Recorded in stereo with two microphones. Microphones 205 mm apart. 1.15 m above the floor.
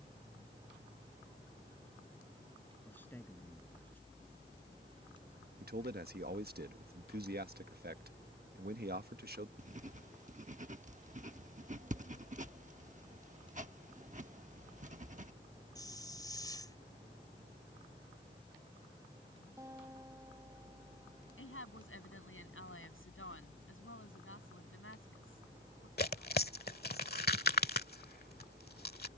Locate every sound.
2.9 s a man speaking: 10° left (ahead or behind)
5.6 s a man speaking: 50° right (ahead or behind)
9.6 s writing: 40° right (ahead or behind)
15.8 s a hiss: 20° left (ahead or behind)
19.6 s a guitar: 15° right (ahead or behind)
21.4 s a woman speaking: 80° left
26.0 s tearing paper: 50° left (ahead or behind)